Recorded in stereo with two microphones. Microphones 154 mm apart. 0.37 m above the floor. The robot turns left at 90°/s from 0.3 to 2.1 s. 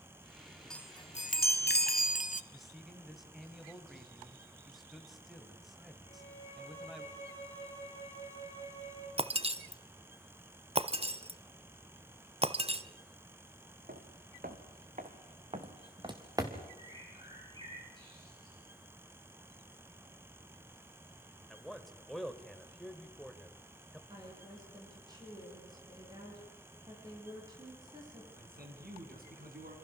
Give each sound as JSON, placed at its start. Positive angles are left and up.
{"t": 0.7, "sound": "a chime", "azimuth_deg": 175, "distance_m": 0.8}
{"t": 2.5, "sound": "a man speaking", "side_deg": 0, "distance_m": 1.9}
{"t": 6.1, "sound": "a violin", "side_deg": 40, "distance_m": 4.5}
{"t": 9.2, "sound": "breaking glass", "side_deg": -35, "distance_m": 0.8}
{"t": 13.9, "sound": "footsteps", "side_deg": -75, "distance_m": 2.5}
{"t": 16.8, "sound": "a bird", "side_deg": -30, "distance_m": 8.5}
{"t": 21.5, "sound": "a man speaking", "side_deg": 0, "distance_m": 1.7}
{"t": 24.1, "sound": "a woman speaking", "side_deg": -25, "distance_m": 8.5}
{"t": 28.4, "sound": "a man speaking", "side_deg": -70, "distance_m": 4.5}